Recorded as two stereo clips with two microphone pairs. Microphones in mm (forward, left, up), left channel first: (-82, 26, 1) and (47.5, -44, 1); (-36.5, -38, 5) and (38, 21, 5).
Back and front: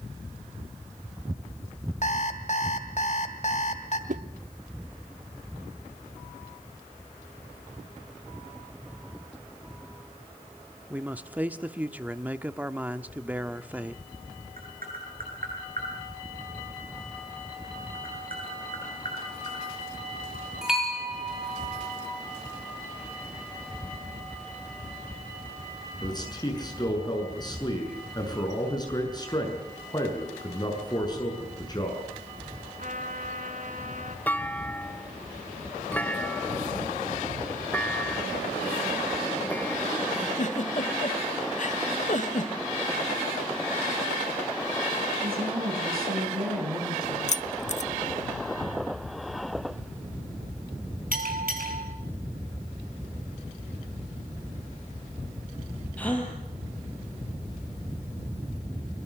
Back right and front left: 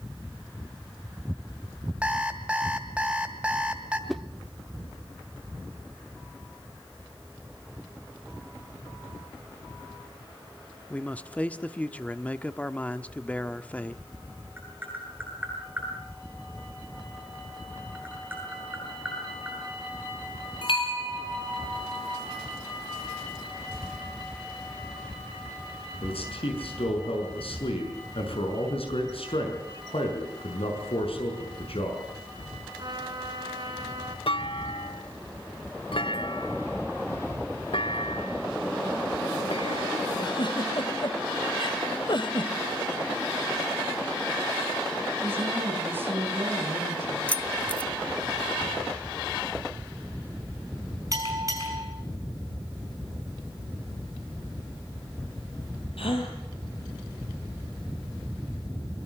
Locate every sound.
2.0 s an alarm clock: 115° left, 2 m
4.1 s a whoosh: 55° right, 0.6 m
10.9 s a man speaking: 90° right, 0.9 m
14.6 s tapping: 35° right, 10 m
20.6 s a bell: 115° right, 9 m
26.0 s a man speaking: 145° right, 7 m
32.8 s a trumpet: straight ahead, 2.5 m
34.3 s a clunk: 130° right, 1.1 m
40.1 s a giggle: 175° right, 1.5 m
45.2 s a woman speaking: 30° right, 7.5 m
47.3 s keys jangling: 145° left, 0.8 m
51.1 s a bell: 15° right, 6 m
56.0 s a gasp: 130° right, 6 m